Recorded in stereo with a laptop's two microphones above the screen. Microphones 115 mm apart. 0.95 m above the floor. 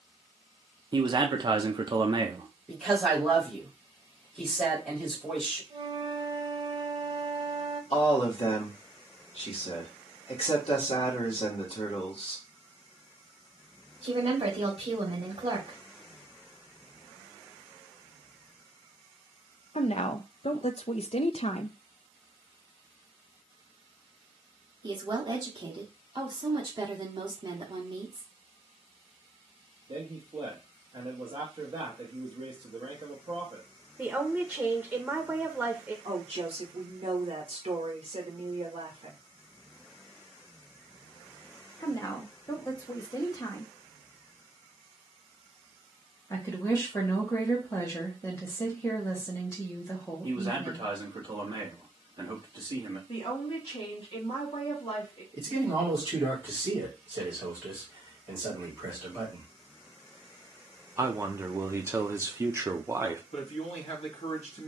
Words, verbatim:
He was advertising for Tolomeo. Because I love you, he said, and his voice sh- All of them, she said, except us adders and the turtles. She remembered the old pew woman and clerk. Come now, don't let's waste any time. He is well educated. Oh, so much better than most men that one meets. Then he fled, and it was after that that he was raised to the rank of a prophet. The only change in my way of life is... Oh, Joseph, we know that story, said Amelia, laughing. Come now, don't let's waste any time. I could wish for no greater pleasure than to sit here listening to you the whole He was evening. Advertising for Tolomeo, and hoped to see him at... The only change in my way of life is... It's getting almost too dark to see it, said his hostess, and suddenly pressed a button. I wonder, will he tell his future wife? But if you only have the courage to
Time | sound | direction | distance
0.9 | a man speaking | 40° right (ahead or behind) | 0.6 m
2.7 | a woman speaking | 10° right (ahead or behind) | 1.8 m
5.7 | a flute | 45° right (ahead or behind) | 1.0 m
7.9 | a man speaking | 55° left (ahead or behind) | 1.4 m
14.0 | a woman speaking | 65° right (ahead or behind) | 2 m
19.8 | a woman speaking | 65° left (ahead or behind) | 0.5 m
24.8 | a woman speaking | 40° right (ahead or behind) | 1.0 m
29.9 | a man speaking | 35° right (ahead or behind) | 1.1 m
34.0 | a woman speaking | 10° right (ahead or behind) | 0.8 m
36.0 | a woman speaking | 65° right (ahead or behind) | 1.1 m
41.8 | a woman speaking | 30° left (ahead or behind) | 0.9 m
46.3 | a woman speaking | 20° left (ahead or behind) | 1.2 m
50.2 | a man speaking | 40° right (ahead or behind) | 1.3 m
53.1 | a woman speaking | 50° left (ahead or behind) | 1.7 m
55.3 | a man speaking | 15° right (ahead or behind) | 2 m
61.0 | a man speaking | 25° right (ahead or behind) | 0.6 m
63.3 | a man speaking | 70° left (ahead or behind) | 1.6 m